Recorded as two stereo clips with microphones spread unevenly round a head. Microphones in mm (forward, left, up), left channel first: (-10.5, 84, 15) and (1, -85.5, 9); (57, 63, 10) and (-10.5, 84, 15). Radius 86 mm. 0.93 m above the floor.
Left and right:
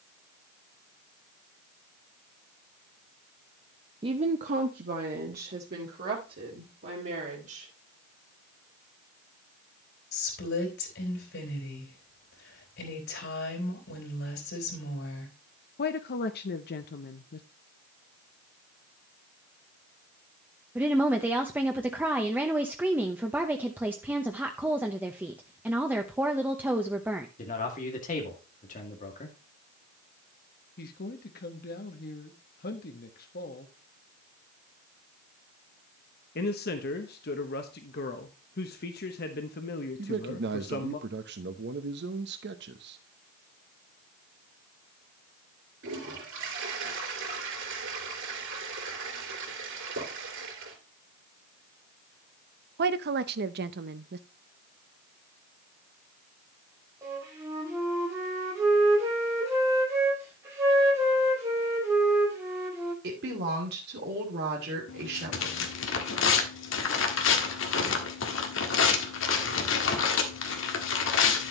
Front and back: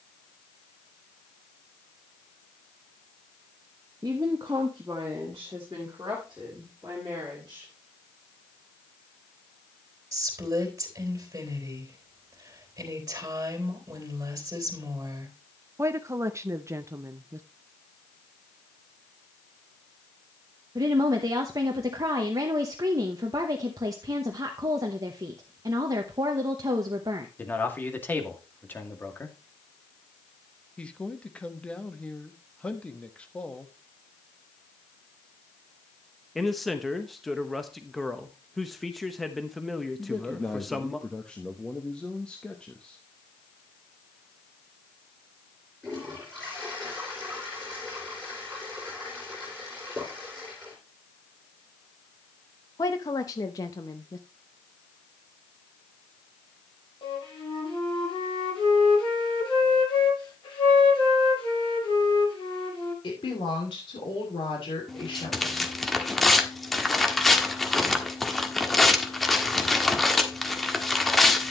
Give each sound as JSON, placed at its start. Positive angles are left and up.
{"t": 4.0, "sound": "a woman speaking", "azimuth_deg": -145, "distance_m": 0.5}
{"t": 10.1, "sound": "a woman speaking", "azimuth_deg": 115, "distance_m": 3.5}
{"t": 15.8, "sound": "a woman speaking", "azimuth_deg": 115, "distance_m": 0.6}
{"t": 20.8, "sound": "a woman speaking", "azimuth_deg": -160, "distance_m": 0.8}
{"t": 27.4, "sound": "a man speaking", "azimuth_deg": 45, "distance_m": 2.0}
{"t": 30.8, "sound": "a man speaking", "azimuth_deg": 55, "distance_m": 1.3}
{"t": 36.4, "sound": "a man speaking", "azimuth_deg": 70, "distance_m": 1.1}
{"t": 40.0, "sound": "a man speaking", "azimuth_deg": -95, "distance_m": 0.9}
{"t": 45.8, "sound": "a toilet flushing", "azimuth_deg": -110, "distance_m": 4.0}
{"t": 52.8, "sound": "a woman speaking", "azimuth_deg": -65, "distance_m": 0.7}
{"t": 57.0, "sound": "a flute", "azimuth_deg": -10, "distance_m": 6.0}
{"t": 63.0, "sound": "a woman speaking", "azimuth_deg": -50, "distance_m": 2.5}
{"t": 64.9, "sound": "tearing paper", "azimuth_deg": 70, "distance_m": 1.5}